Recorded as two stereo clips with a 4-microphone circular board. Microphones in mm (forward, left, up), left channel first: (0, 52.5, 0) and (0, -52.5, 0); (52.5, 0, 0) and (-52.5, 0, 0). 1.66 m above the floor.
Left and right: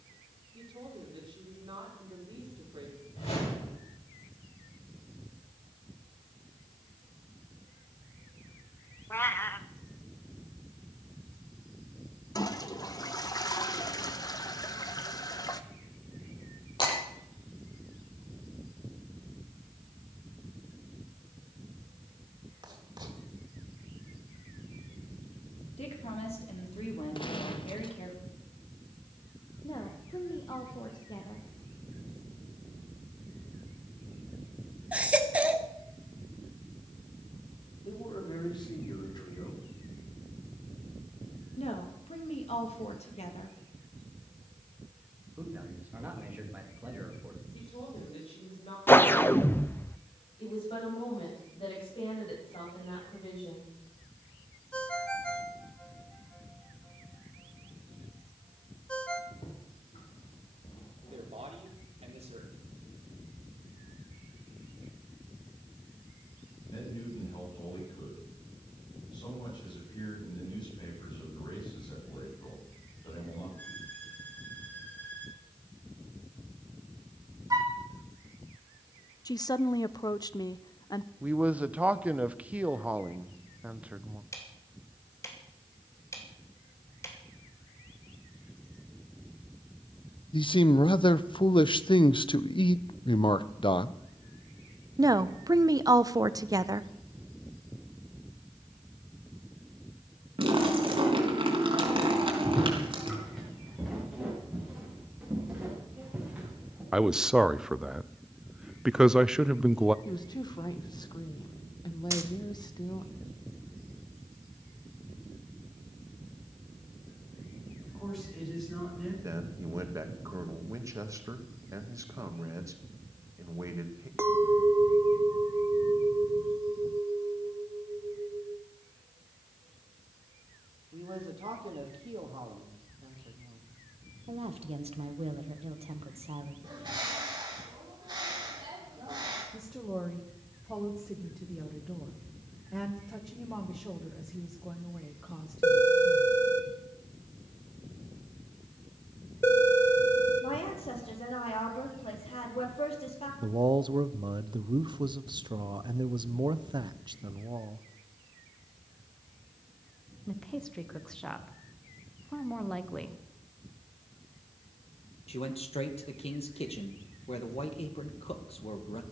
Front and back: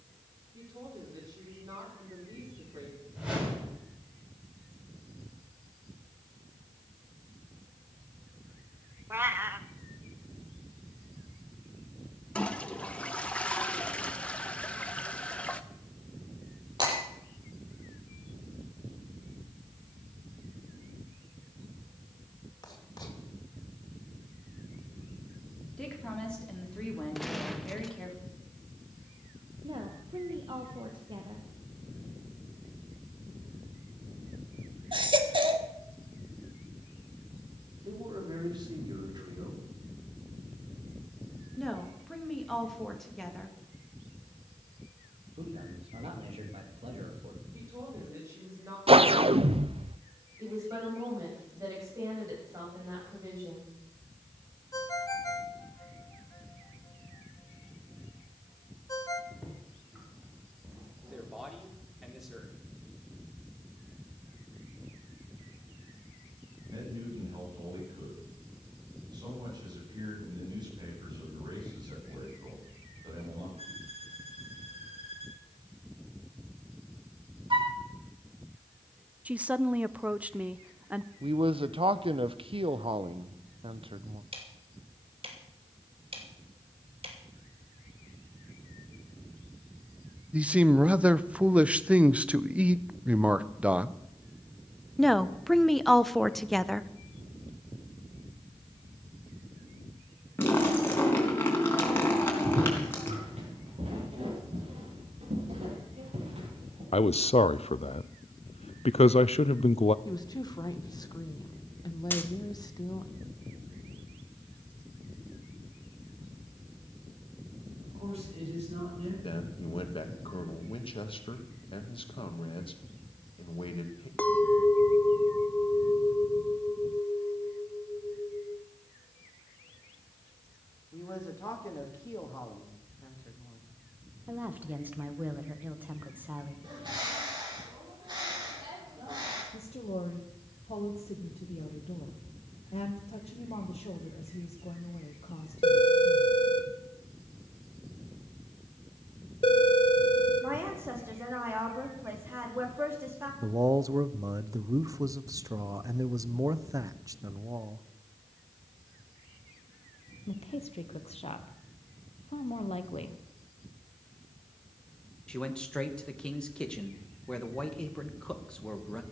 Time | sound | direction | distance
0.5 | a woman speaking | 130° right | 6 m
3.1 | a whoosh | 100° left | 10 m
9.1 | a cat meowing | 135° left | 0.9 m
12.3 | a toilet flushing | 70° left | 0.9 m
16.8 | breaking glass | 130° left | 9.5 m
22.6 | writing | 50° right | 3 m
25.8 | a woman speaking | 80° left | 3.5 m
27.1 | a gunshot | 85° left | 1.2 m
29.6 | a woman speaking | 140° left | 1.6 m
34.9 | a baby crying | 165° right | 1.5 m
37.9 | a man speaking | 135° left | 4 m
41.6 | a woman speaking | 85° left | 3 m
45.4 | a man speaking | 165° right | 3 m
47.5 | a woman speaking | 115° left | 7 m
48.9 | a whoosh | 160° left | 0.7 m
50.4 | a woman speaking | 120° left | 9.5 m
54.7 | a ringtone | 20° left | 1.3 m
59.3 | footsteps | 80° left | 4 m
61.1 | a man speaking | 95° right | 4 m
66.7 | a man speaking | 130° left | 9.5 m
73.6 | a violin | 165° left | 3.5 m
77.5 | a flute | 145° right | 2.5 m
79.2 | a woman speaking | 110° left | 0.5 m
81.2 | a man speaking | 165° right | 0.8 m
84.3 | ticking | 155° left | 3 m
90.3 | a man speaking | 105° left | 0.6 m
95.0 | a woman speaking | 85° right | 0.7 m
100.4 | a splash | 65° right | 3.5 m
102.5 | footsteps | 175° left | 8.5 m
106.9 | a man speaking | 5° right | 0.6 m
110.0 | a woman speaking | 45° left | 1.3 m
112.1 | a dropped coin | 55° right | 1.1 m
117.8 | a man speaking | straight behind | 8.5 m
119.2 | a man speaking | 30° right | 1.8 m
124.2 | a clink | 55° right | 0.6 m
130.9 | a man speaking | 65° right | 2.5 m
134.3 | a woman speaking | 105° right | 1.6 m
136.6 | a bird | 135° right | 5 m
139.5 | a woman speaking | 5° left | 1.8 m
145.6 | a phone ringing | 25° left | 1.5 m
150.4 | a woman speaking | 110° left | 3.5 m
153.4 | a man speaking | 125° right | 0.6 m
160.3 | a woman speaking | 5° left | 1.1 m
165.3 | a man speaking | 80° left | 1.5 m